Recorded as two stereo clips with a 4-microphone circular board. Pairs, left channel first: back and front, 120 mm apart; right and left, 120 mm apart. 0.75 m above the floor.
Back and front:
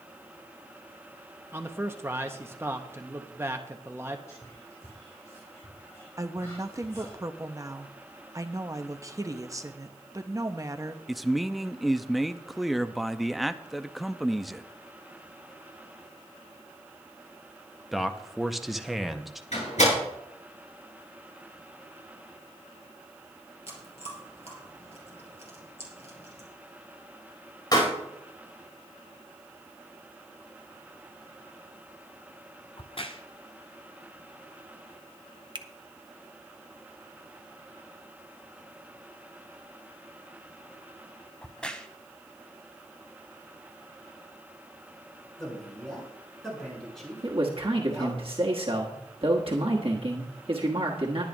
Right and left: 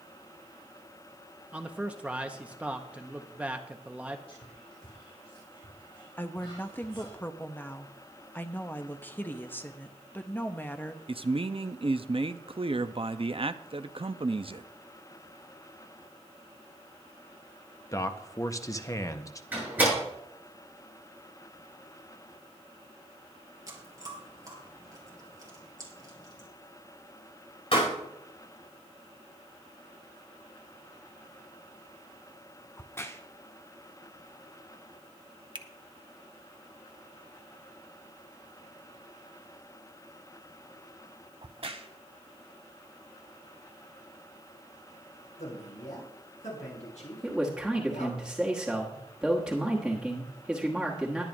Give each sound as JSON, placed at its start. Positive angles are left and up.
{"t": 1.5, "sound": "a man speaking", "azimuth_deg": 30, "distance_m": 0.8}
{"t": 4.3, "sound": "whispering", "azimuth_deg": -120, "distance_m": 3.0}
{"t": 6.2, "sound": "a woman speaking", "azimuth_deg": -30, "distance_m": 0.7}
{"t": 11.1, "sound": "a man speaking", "azimuth_deg": 90, "distance_m": 0.5}
{"t": 17.9, "sound": "a man speaking", "azimuth_deg": -85, "distance_m": 0.7}
{"t": 19.5, "sound": "a door slam", "azimuth_deg": 165, "distance_m": 8.0}
{"t": 23.7, "sound": "chewing", "azimuth_deg": 150, "distance_m": 3.5}
{"t": 27.7, "sound": "a pop", "azimuth_deg": -125, "distance_m": 4.5}
{"t": 32.8, "sound": "a crack", "azimuth_deg": -155, "distance_m": 1.0}
{"t": 35.5, "sound": "a finger snap", "azimuth_deg": 45, "distance_m": 0.8}
{"t": 41.4, "sound": "a crack", "azimuth_deg": 100, "distance_m": 0.9}
{"t": 45.4, "sound": "a man speaking", "azimuth_deg": -95, "distance_m": 6.5}
{"t": 47.2, "sound": "a man speaking", "azimuth_deg": 10, "distance_m": 1.5}